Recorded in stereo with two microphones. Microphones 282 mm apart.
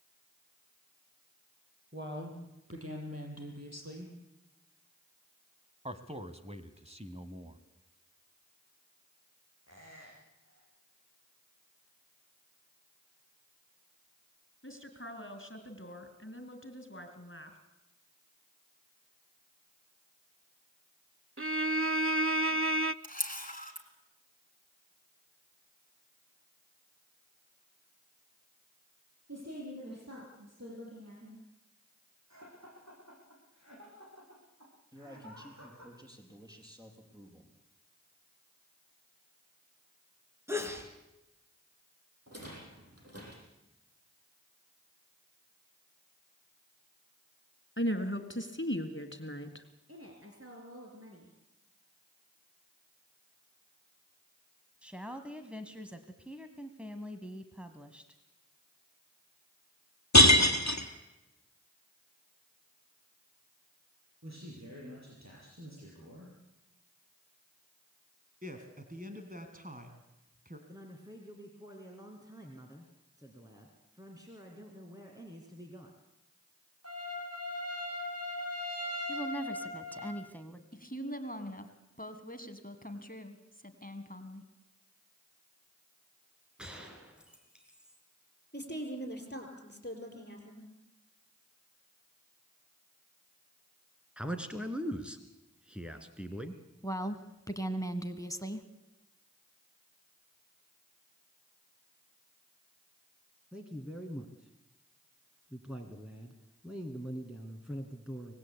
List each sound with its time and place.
1.9 s a woman speaking: 40° right (ahead or behind), 5 m; by 4.2 s 75° right (ahead or behind), 5.5 m
5.8 s a man speaking: 20° right (ahead or behind), 1.2 m
9.7 s a squeak: 65° right (ahead or behind), 7 m
14.6 s a woman speaking: 45° left (ahead or behind), 2.5 m
21.4 s a violin: 50° right (ahead or behind), 0.5 m
23.0 s a camera shutter: 30° left (ahead or behind), 2.5 m
29.3 s a woman speaking: 65° right (ahead or behind), 5.5 m
32.3 s laughter: 75° right (ahead or behind), 10 m
34.9 s a man speaking: 15° right (ahead or behind), 4.5 m
40.5 s a sneeze: 10° right (ahead or behind), 3.5 m
42.3 s a rattle: 60° right (ahead or behind), 6.5 m
47.8 s a woman speaking: 45° left (ahead or behind), 1.9 m
49.9 s a woman speaking: 55° right (ahead or behind), 3.5 m
54.8 s a woman speaking: 5° right (ahead or behind), 1.3 m
60.1 s breaking glass: 75° left (ahead or behind), 2.0 m
64.2 s a man speaking: 75° right (ahead or behind), 6 m
68.4 s a man speaking: 30° right (ahead or behind), 2 m
70.7 s a man speaking: 15° right (ahead or behind), 2.5 m
76.8 s a trumpet: 60° right (ahead or behind), 3.5 m
79.1 s a woman speaking: 5° left (ahead or behind), 1.5 m
80.7 s a woman speaking: 30° left (ahead or behind), 1.9 m
86.6 s a gunshot: 5° right (ahead or behind), 3 m
88.5 s a woman speaking: 40° left (ahead or behind), 4.5 m
94.2 s a man speaking: 5° right (ahead or behind), 2 m
96.8 s a woman speaking: 10° left (ahead or behind), 1.5 m
103.5 s a man speaking: 5° right (ahead or behind), 1.8 m